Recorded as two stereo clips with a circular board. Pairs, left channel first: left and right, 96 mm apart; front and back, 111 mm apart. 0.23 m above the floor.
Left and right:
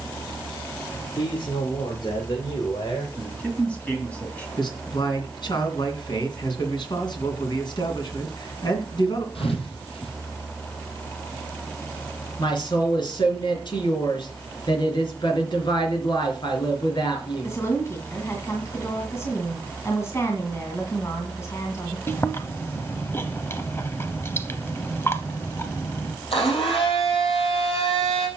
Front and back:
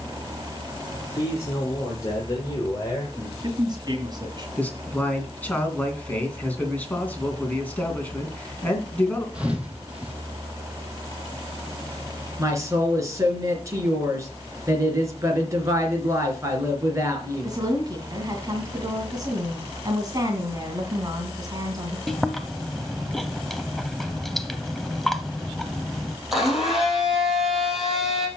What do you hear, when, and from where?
1.2 s a man speaking: 55° left, 3 m; by 3.1 s 60° left, 4.5 m
3.2 s a man speaking: 160° left, 2 m
4.6 s a man speaking: 75° left, 2.5 m
9.3 s a thud: 100° left, 2.0 m
12.4 s a woman speaking: 120° left, 3.5 m
17.4 s a woman speaking: 140° left, 2 m
22.1 s chewing: 85° left, 0.7 m
26.3 s a blender: 90° left, 3 m